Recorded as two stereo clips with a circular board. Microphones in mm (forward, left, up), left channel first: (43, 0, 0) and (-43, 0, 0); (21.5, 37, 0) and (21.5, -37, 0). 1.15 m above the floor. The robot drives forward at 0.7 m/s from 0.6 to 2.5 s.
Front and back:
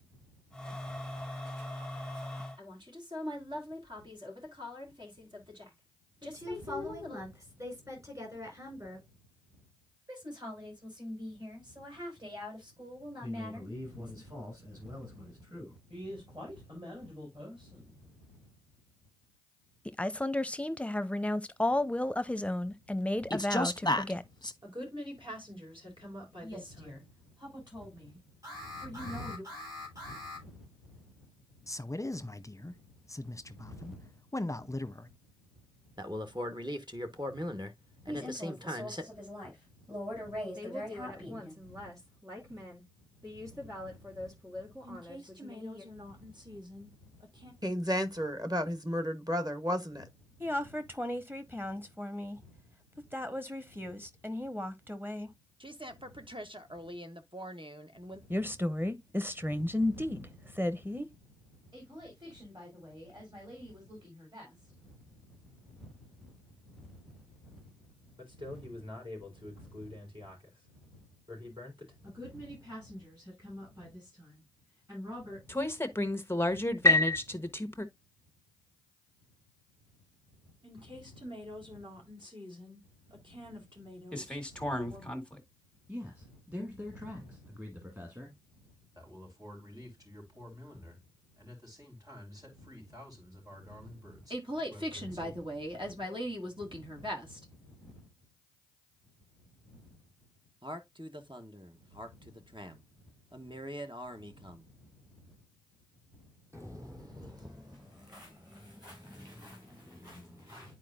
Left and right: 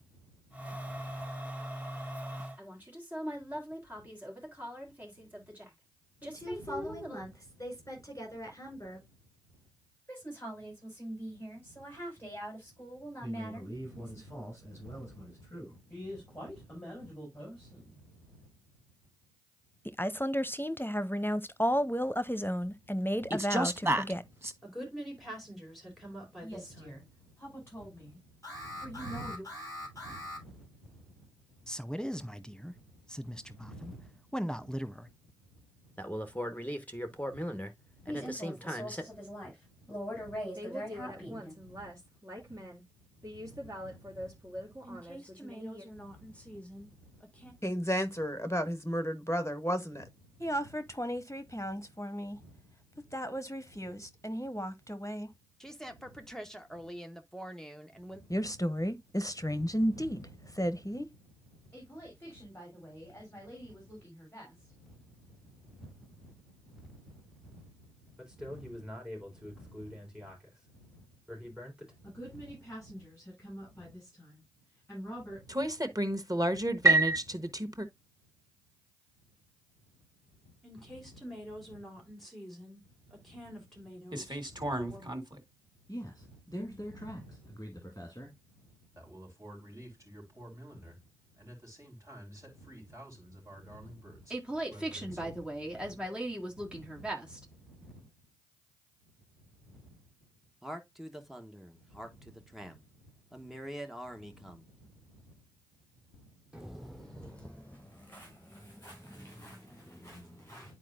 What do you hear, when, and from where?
2.6 s a woman speaking: 160° right, 3.5 m
6.2 s a woman speaking: 135° left, 4.5 m
10.1 s a woman speaking: 150° left, 4.5 m
13.2 s a man speaking: 140° left, 6 m
15.9 s a man speaking: 155° left, 5.5 m
19.9 s a woman speaking: 65° left, 0.5 m
23.3 s a man speaking: 35° right, 1.1 m
24.6 s a woman speaking: straight behind, 4.5 m
26.4 s a woman speaking: 145° left, 6 m
28.4 s an alarm: 135° left, 8.5 m
31.7 s a man speaking: 15° left, 0.6 m
36.0 s a man speaking: 155° left, 1.1 m
38.1 s a woman speaking: 155° left, 8.5 m
40.5 s a woman speaking: 135° right, 2.5 m
44.8 s a woman speaking: 160° left, 1.4 m
47.6 s a woman speaking: 140° left, 1.0 m
50.4 s a woman speaking: 125° left, 0.9 m
55.6 s a woman speaking: 170° left, 0.9 m
58.3 s a woman speaking: 120° left, 0.7 m
61.7 s a woman speaking: 145° left, 3.5 m
68.2 s a man speaking: 170° right, 4 m
72.0 s a woman speaking: 140° left, 7 m
75.5 s a woman speaking: 60° right, 1.0 m
76.8 s a piano: 55° right, 1.4 m
80.6 s a woman speaking: 175° left, 3.5 m
84.1 s a man speaking: 80° right, 1.7 m
85.9 s a man speaking: 130° left, 2 m
89.0 s a man speaking: 135° right, 3.5 m
94.3 s a woman speaking: 165° right, 1.9 m
100.6 s a man speaking: 175° right, 1.0 m
106.5 s footsteps: 160° right, 1.4 m; by 110.7 s 140° left, 6 m